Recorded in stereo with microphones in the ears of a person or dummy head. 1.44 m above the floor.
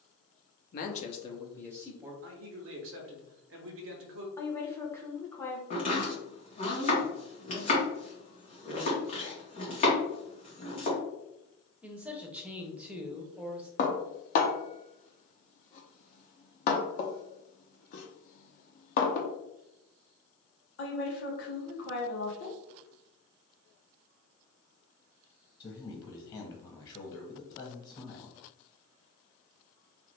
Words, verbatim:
Manchester would be a seaport I eagerly accepted, and we began to code. Are you ready for a coup? Require. In such a chain, too, or. Are you ready for a coup? Require no office? Sir Henry put his hand upon my shoulder with a pleasant smile.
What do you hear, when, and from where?
0.7 s a man speaking: 55° left (ahead or behind), 0.6 m; by 2.1 s centre (ahead or behind), 0.9 m
2.2 s a man speaking: 65° right (ahead or behind), 0.8 m
4.4 s a woman speaking: 10° left (ahead or behind), 0.8 m
5.7 s chopping: 30° left (ahead or behind), 1.3 m
11.8 s a man speaking: 5° right (ahead or behind), 0.7 m
13.8 s dishes clattering: 45° left (ahead or behind), 0.7 m
20.8 s a woman speaking: 55° left (ahead or behind), 1.1 m
25.6 s a man speaking: 25° left (ahead or behind), 1.2 m